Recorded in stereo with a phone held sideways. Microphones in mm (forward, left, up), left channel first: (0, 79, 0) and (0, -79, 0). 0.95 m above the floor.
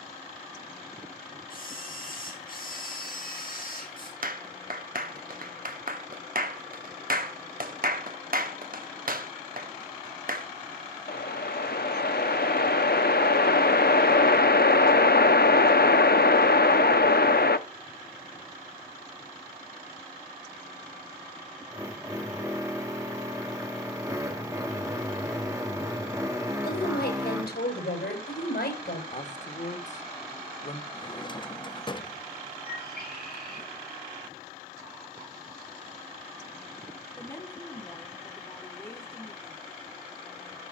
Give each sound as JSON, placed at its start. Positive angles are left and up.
{"t": 1.5, "sound": "a camera shutter", "side_deg": 60, "distance_m": 4.5}
{"t": 4.2, "sound": "a clap", "side_deg": -60, "distance_m": 1.5}
{"t": 11.1, "sound": "a whoosh", "side_deg": 75, "distance_m": 0.7}
{"t": 21.7, "sound": "a drill", "side_deg": -20, "distance_m": 2.0}
{"t": 26.6, "sound": "a woman speaking", "side_deg": 85, "distance_m": 5.5}
{"t": 29.1, "sound": "a man speaking", "side_deg": 50, "distance_m": 1.6}
{"t": 30.9, "sound": "a drawer", "side_deg": 30, "distance_m": 0.6}
{"t": 32.6, "sound": "a bird", "side_deg": 70, "distance_m": 5.5}
{"t": 37.2, "sound": "a woman speaking", "side_deg": 15, "distance_m": 2.5}